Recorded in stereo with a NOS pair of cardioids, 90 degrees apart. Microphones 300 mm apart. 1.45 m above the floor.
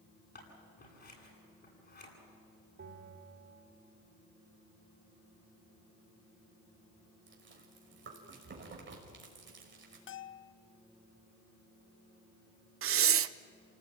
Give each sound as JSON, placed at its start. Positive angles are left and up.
{"t": 0.3, "sound": "scissors", "azimuth_deg": 35, "distance_m": 10.0}
{"t": 2.8, "sound": "a bell", "azimuth_deg": -45, "distance_m": 3.5}
{"t": 7.3, "sound": "chewing", "azimuth_deg": -40, "distance_m": 5.5}
{"t": 10.1, "sound": "a bell", "azimuth_deg": 45, "distance_m": 0.7}
{"t": 12.8, "sound": "breathing", "azimuth_deg": -50, "distance_m": 0.9}